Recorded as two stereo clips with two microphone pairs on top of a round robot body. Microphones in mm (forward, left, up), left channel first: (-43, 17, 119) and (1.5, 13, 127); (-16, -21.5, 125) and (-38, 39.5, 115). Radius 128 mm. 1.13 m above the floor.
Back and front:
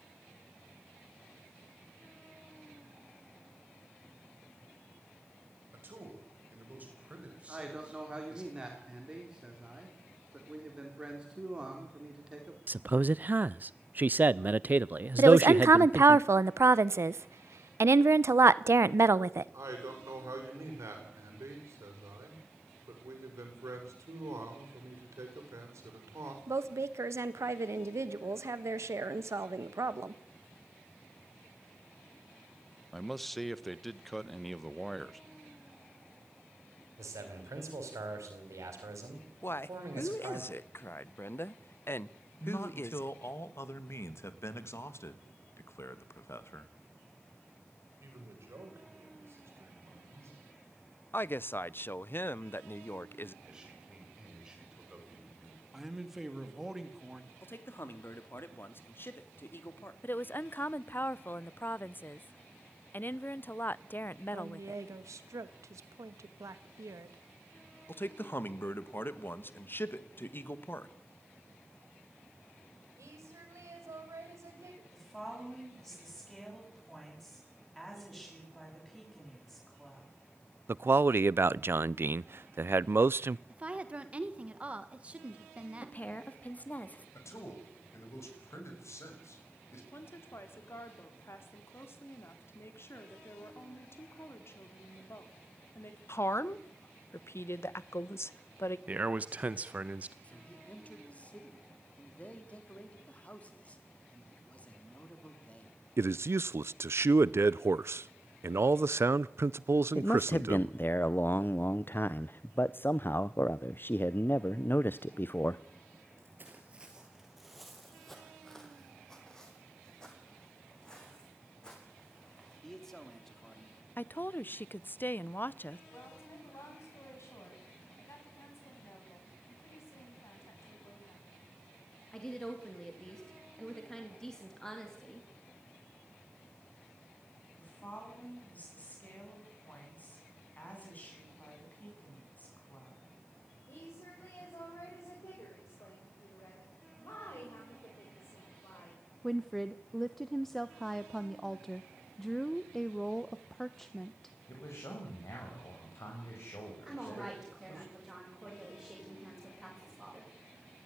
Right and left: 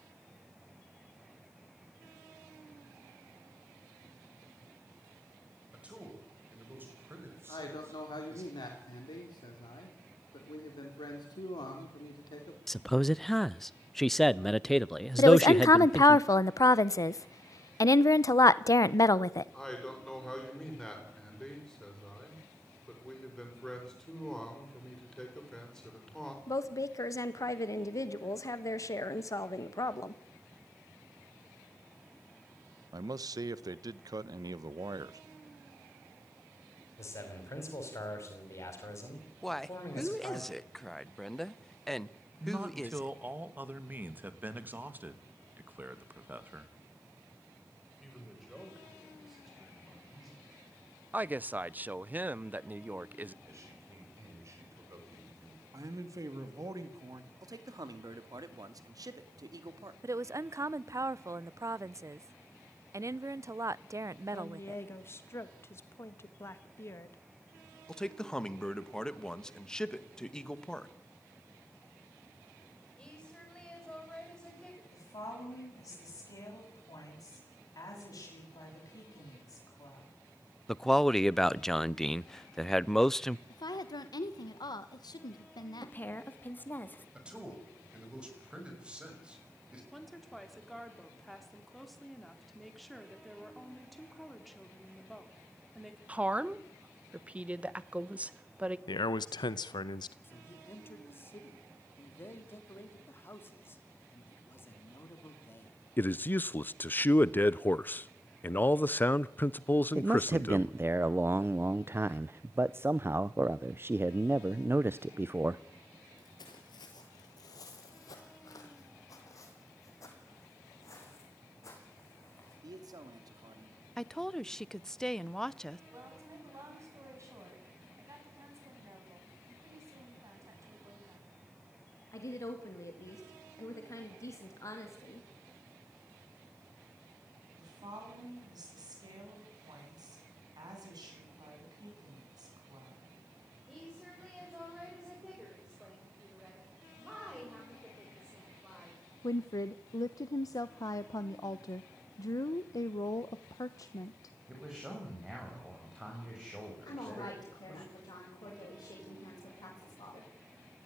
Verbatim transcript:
A tool in the most primitive sense. I don't know how you mean that, Andy, says I, but we have been friends too long for me to take a... Suppose it has, she said meditatively, as but though she had been thinking... But it was uncommon powerful in the provinces, and Inverin Talat daren't meddle with it. I don't know how you mean that, Andy, says I, but we have been friends too long for me to take offense at a taunt. Both bakers and private individuals have their share in solving the problem. I must see if they did cut any of the wires. The seven principal stars of the asterism. Why, who is it? Cried Brenda. And who Not is until it? all other means have been exhausted, declared the professor. Even the joke. I guess I'd show him that New York is... I am in favor of holding corn. I'll take the hummingbird apart at once and ship it to Eagle Park. But it was uncommon powerful in the provinces, and Inverin Talat daren't meddle with it. Diego stroked his pointed black beard. I'll take the hummingbird apart at once and ship it to Eagle Park. He certainly is already significant. The following is the scale of points as issued by the Pekingese Club. The quality about John Bean that had most... If I had thrown anything at all, it shouldn't have been that. A pair of pince nez. A tool in the most primitive sense. Once or twice a guard boat passed them closely enough to make sure that there were only two colored children in the boat. And they harm? Repeated the echoes, but it... The air was tense for an instant. So he entered the city and they decorated the houses. It was a notable day. It is useless to shoe a dead horse. In all the sound principles in Christendom... It must have been there a long, long time, but somehow or other she had never noticed it before. I told her she could stay and watch us. Well, to make a long story short, I got the counseling available, and pretty soon contacted William. I did it openly, at least, and with a kind of decent honesty. The following is the scale of points as issued by the Pekingese Club. He certainly is alright as a figure, explained Peter. Why haven't they been the same fly? Winfred lifted himself high upon the altar, drew a roll of parchment. It was so narrow upon your shoulders. I'm all right, declared Uncle John cordially, shaking hands with Patsy's father.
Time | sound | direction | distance
5.7 | a man speaking | 40° left | 5.5 m
7.5 | a man speaking | 80° right | 3 m
12.7 | a man speaking | 30° left | 0.5 m
15.2 | a woman speaking | 30° right | 0.8 m
19.5 | a man speaking | 15° left | 6 m
26.5 | a woman speaking | 30° right | 1.6 m
32.9 | a man speaking | 90° left | 0.8 m
37.0 | a man speaking | 20° right | 4.5 m
39.4 | a woman speaking | 155° right | 0.9 m
42.4 | a man speaking | 170° left | 2 m
48.0 | a man speaking | 25° left | 6.5 m
51.1 | a woman speaking | 165° left | 0.8 m
53.5 | a man speaking | 65° left | 5.5 m
55.7 | a man speaking | 80° left | 2 m
57.4 | a man speaking | 135° left | 2.5 m
60.0 | a woman speaking | 140° left | 0.7 m
64.3 | a woman speaking | 15° right | 1.6 m
67.9 | a man speaking | 150° right | 1.7 m
73.0 | a woman speaking | 10° left | 6 m
74.9 | a woman speaking | 105° right | 8 m
80.7 | a man speaking | 20° left | 0.5 m
83.5 | a woman speaking | 70° right | 1.6 m
85.8 | a woman speaking | 130° right | 2.5 m
87.2 | a man speaking | 175° right | 6.5 m
89.9 | a woman speaking | 160° right | 4 m
96.1 | a woman speaking | straight behind | 1.3 m
98.9 | a man speaking | 65° right | 0.8 m
100.2 | a man speaking | 125° right | 3 m
106.0 | a man speaking | 10° right | 0.7 m
110.0 | a man speaking | 155° left | 0.7 m
116.2 | footsteps | 35° right | 1.4 m
122.6 | a man speaking | 95° left | 2.5 m
124.0 | a woman speaking | 155° right | 0.8 m
125.9 | a woman speaking | 155° left | 8 m
132.1 | a woman speaking | 110° right | 3 m
137.6 | a woman speaking | 120° left | 9.5 m
143.7 | a woman speaking | 170° right | 6.5 m
149.2 | a woman speaking | 105° right | 0.8 m
154.5 | a man speaking | 170° right | 5.5 m
156.8 | a woman speaking | 95° right | 6 m